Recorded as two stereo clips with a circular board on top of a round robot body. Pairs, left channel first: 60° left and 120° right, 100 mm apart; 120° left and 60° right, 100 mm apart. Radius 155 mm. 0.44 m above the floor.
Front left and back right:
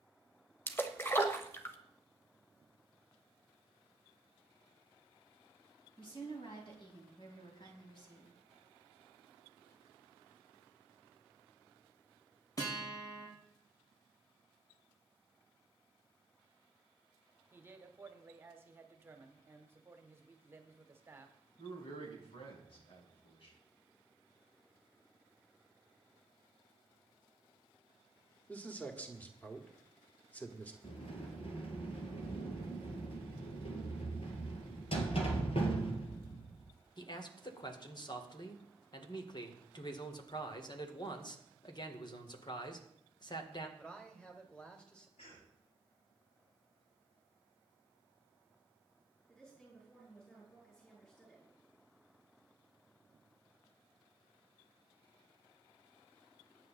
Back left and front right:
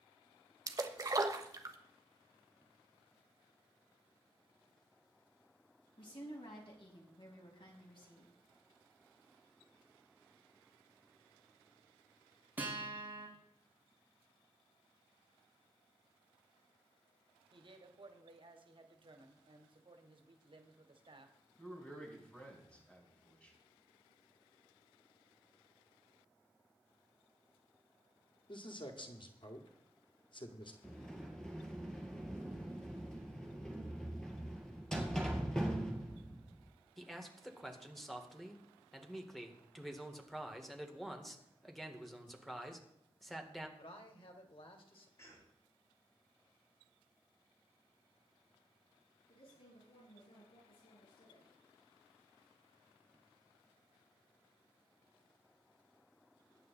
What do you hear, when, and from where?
0.7 s a splash: 5° right, 1.2 m
6.0 s a woman speaking: 90° left, 4.5 m
12.6 s a guitar: 10° left, 4.5 m
17.5 s a man speaking: 55° right, 1.8 m
21.6 s a man speaking: 40° left, 5 m
28.5 s a man speaking: 130° left, 2.0 m
30.8 s a sliding door: 35° left, 1.9 m
37.0 s a man speaking: 30° left, 2 m
43.8 s a man speaking: 140° left, 2.5 m
45.2 s a cough: 60° left, 8.5 m
49.3 s a woman speaking: 140° left, 9.5 m